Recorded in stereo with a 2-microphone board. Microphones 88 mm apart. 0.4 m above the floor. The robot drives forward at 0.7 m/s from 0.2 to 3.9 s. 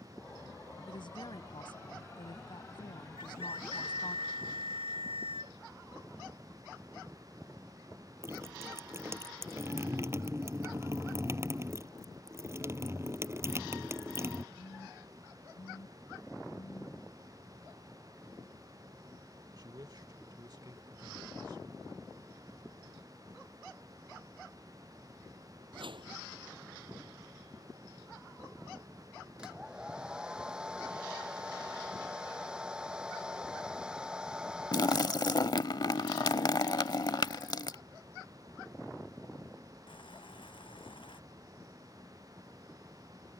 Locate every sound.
0.9 s a woman speaking: 65° left (ahead or behind); by 4.2 s 55° left (ahead or behind)
3.2 s a flute: 80° right
8.2 s dripping: 30° right (ahead or behind)
14.6 s a phone buzzing: 80° left
19.6 s a man speaking: 50° right (ahead or behind)
25.7 s a whoosh: 70° right (ahead or behind)
29.4 s a hair dryer: 10° right (ahead or behind)
34.7 s a splash: 50° left (ahead or behind)
39.9 s boiling: 70° left (ahead or behind)